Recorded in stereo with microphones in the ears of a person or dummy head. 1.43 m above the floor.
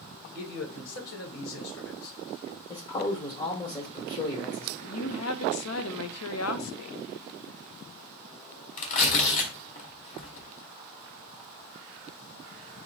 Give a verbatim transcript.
give you a conception of these instruments. His pose was almost as peculiar as his... You have excited my curiosity.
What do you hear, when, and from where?
0.2 s a man speaking: 60° left (ahead or behind), 1.5 m
2.7 s a man speaking: 20° left (ahead or behind), 1.1 m
4.8 s a woman speaking: 75° left (ahead or behind), 0.7 m
8.8 s tearing paper: 45° left (ahead or behind), 1.7 m